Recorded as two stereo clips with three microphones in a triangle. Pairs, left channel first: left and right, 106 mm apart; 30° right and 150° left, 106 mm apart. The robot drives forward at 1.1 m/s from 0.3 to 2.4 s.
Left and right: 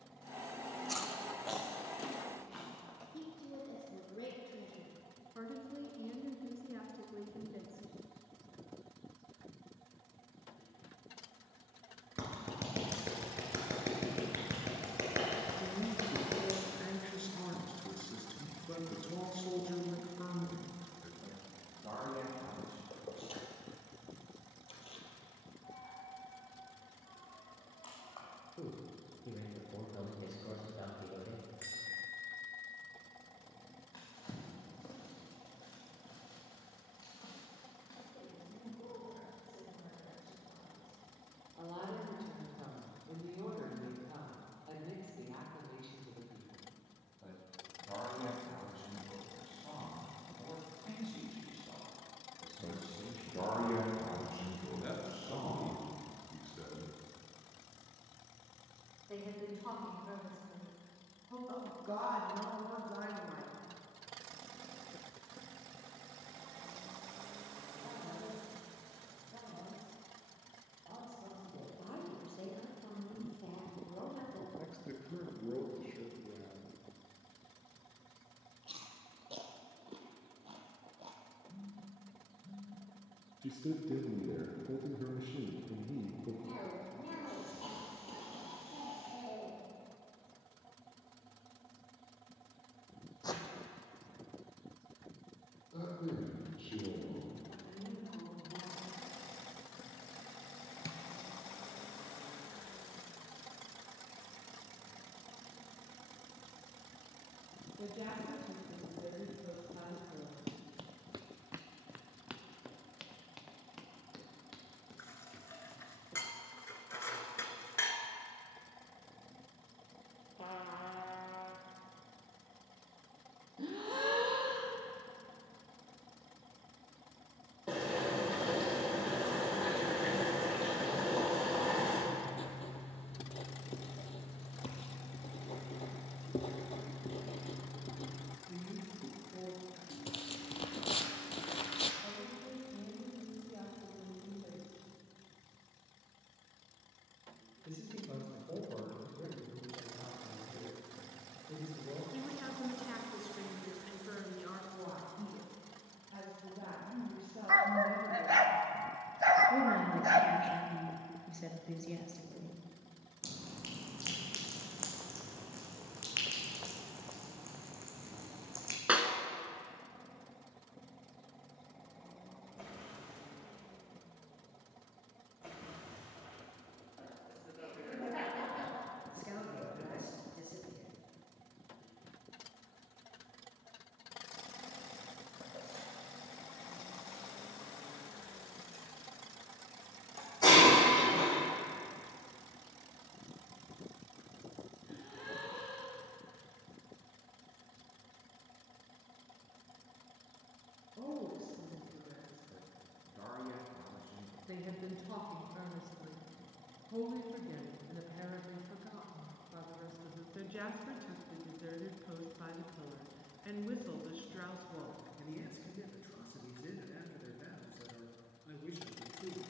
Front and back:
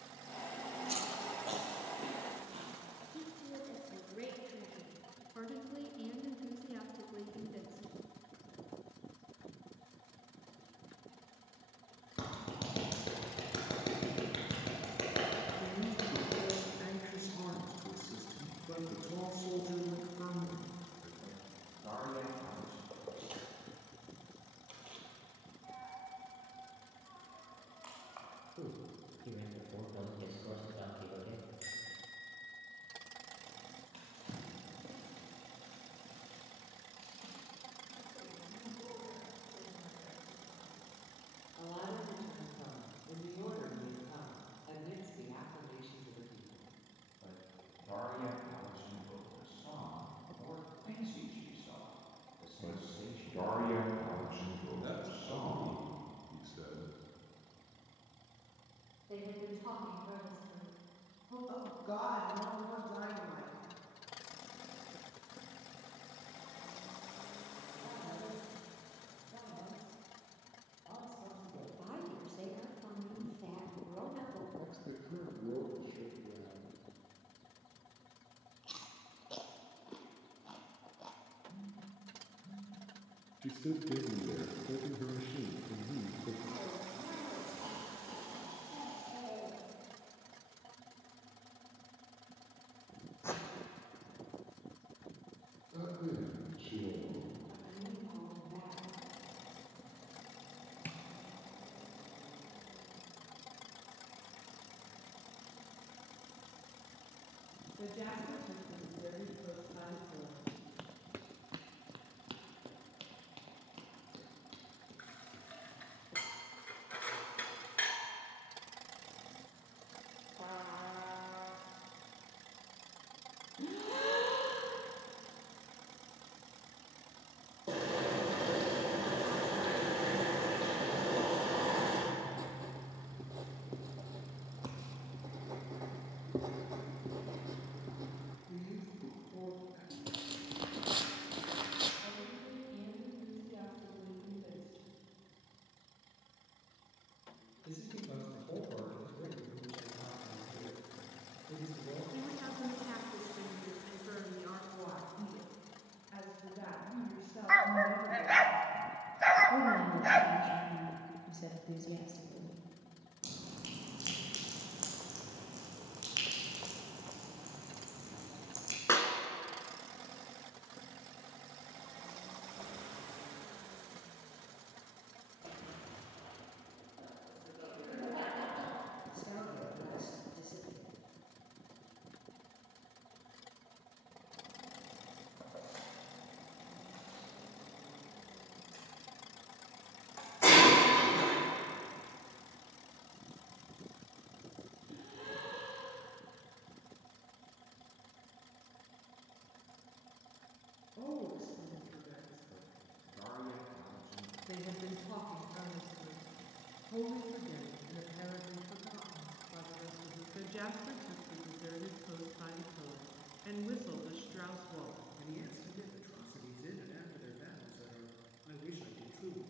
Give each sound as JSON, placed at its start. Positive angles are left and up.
{"t": 0.8, "sound": "chewing", "azimuth_deg": 180, "distance_m": 1.0}
{"t": 3.1, "sound": "a woman speaking", "azimuth_deg": 75, "distance_m": 2.0}
{"t": 5.3, "sound": "a woman speaking", "azimuth_deg": -130, "distance_m": 1.4}
{"t": 12.2, "sound": "a clap", "azimuth_deg": -40, "distance_m": 1.7}
{"t": 15.6, "sound": "a man speaking", "azimuth_deg": 15, "distance_m": 1.8}
{"t": 21.2, "sound": "a man speaking", "azimuth_deg": -145, "distance_m": 4.5}
{"t": 22.9, "sound": "keys jangling", "azimuth_deg": 75, "distance_m": 1.8}
{"t": 25.6, "sound": "a dropped coin", "azimuth_deg": 50, "distance_m": 2.5}
{"t": 28.6, "sound": "a man speaking", "azimuth_deg": 140, "distance_m": 2.5}
{"t": 31.6, "sound": "a bell", "azimuth_deg": 165, "distance_m": 3.5}
{"t": 33.9, "sound": "a drawer", "azimuth_deg": 145, "distance_m": 3.0}
{"t": 38.1, "sound": "a woman speaking", "azimuth_deg": 80, "distance_m": 5.0}
{"t": 41.6, "sound": "a woman speaking", "azimuth_deg": -50, "distance_m": 3.0}
{"t": 47.2, "sound": "a man speaking", "azimuth_deg": 5, "distance_m": 5.5}
{"t": 52.6, "sound": "a man speaking", "azimuth_deg": 35, "distance_m": 2.0}
{"t": 54.8, "sound": "a man speaking", "azimuth_deg": 160, "distance_m": 2.0}
{"t": 59.1, "sound": "a woman speaking", "azimuth_deg": -170, "distance_m": 5.5}
{"t": 61.5, "sound": "a woman speaking", "azimuth_deg": -40, "distance_m": 2.0}
{"t": 67.8, "sound": "a man speaking", "azimuth_deg": -140, "distance_m": 3.0}
{"t": 71.5, "sound": "a woman speaking", "azimuth_deg": 65, "distance_m": 3.0}
{"t": 74.5, "sound": "a man speaking", "azimuth_deg": 170, "distance_m": 1.9}
{"t": 78.6, "sound": "chewing", "azimuth_deg": -110, "distance_m": 1.1}
{"t": 81.5, "sound": "a phone buzzing", "azimuth_deg": 10, "distance_m": 1.4}
{"t": 83.4, "sound": "a man speaking", "azimuth_deg": -105, "distance_m": 1.3}
{"t": 86.4, "sound": "a cough", "azimuth_deg": 85, "distance_m": 4.5}
{"t": 93.2, "sound": "a whoosh", "azimuth_deg": 35, "distance_m": 1.2}
{"t": 95.7, "sound": "a man speaking", "azimuth_deg": 125, "distance_m": 3.5}
{"t": 97.5, "sound": "a woman speaking", "azimuth_deg": 85, "distance_m": 4.5}
{"t": 100.8, "sound": "tapping", "azimuth_deg": 40, "distance_m": 0.8}
{"t": 107.8, "sound": "a woman speaking", "azimuth_deg": -75, "distance_m": 2.0}
{"t": 110.5, "sound": "running footsteps", "azimuth_deg": -105, "distance_m": 0.5}
{"t": 115.0, "sound": "dishes clattering", "azimuth_deg": 35, "distance_m": 1.0}
{"t": 120.4, "sound": "a trumpet", "azimuth_deg": 110, "distance_m": 1.0}
{"t": 123.6, "sound": "a gasp", "azimuth_deg": -45, "distance_m": 1.5}
{"t": 127.7, "sound": "boiling", "azimuth_deg": -170, "distance_m": 4.5}
{"t": 132.1, "sound": "writing", "azimuth_deg": 95, "distance_m": 1.0}
{"t": 138.5, "sound": "a man speaking", "azimuth_deg": 10, "distance_m": 2.0}
{"t": 139.9, "sound": "tearing paper", "azimuth_deg": 110, "distance_m": 0.8}
{"t": 142.0, "sound": "a woman speaking", "azimuth_deg": 165, "distance_m": 4.0}
{"t": 147.7, "sound": "a man speaking", "azimuth_deg": -25, "distance_m": 3.5}
{"t": 152.1, "sound": "a woman speaking", "azimuth_deg": -175, "distance_m": 1.5}
{"t": 154.7, "sound": "a woman speaking", "azimuth_deg": -90, "distance_m": 2.5}
{"t": 157.5, "sound": "a dog barking", "azimuth_deg": -120, "distance_m": 0.6}
{"t": 159.5, "sound": "a woman speaking", "azimuth_deg": 5, "distance_m": 2.0}
{"t": 163.2, "sound": "dripping", "azimuth_deg": -155, "distance_m": 1.6}
{"t": 168.9, "sound": "a clap", "azimuth_deg": -30, "distance_m": 0.9}
{"t": 172.6, "sound": "an explosion", "azimuth_deg": -170, "distance_m": 5.0}
{"t": 177.0, "sound": "laughter", "azimuth_deg": 170, "distance_m": 2.5}
{"t": 179.1, "sound": "a man speaking", "azimuth_deg": -25, "distance_m": 2.5}
{"t": 185.4, "sound": "keys jangling", "azimuth_deg": -100, "distance_m": 4.0}
{"t": 190.4, "sound": "breaking glass", "azimuth_deg": 40, "distance_m": 4.0}
{"t": 194.8, "sound": "a gasp", "azimuth_deg": 170, "distance_m": 4.0}
{"t": 201.0, "sound": "a woman speaking", "azimuth_deg": -65, "distance_m": 2.0}
{"t": 202.5, "sound": "a man speaking", "azimuth_deg": -40, "distance_m": 1.5}
{"t": 204.5, "sound": "a woman speaking", "azimuth_deg": -60, "distance_m": 1.5}
{"t": 210.3, "sound": "a woman speaking", "azimuth_deg": -145, "distance_m": 1.3}
{"t": 215.2, "sound": "a man speaking", "azimuth_deg": 30, "distance_m": 1.8}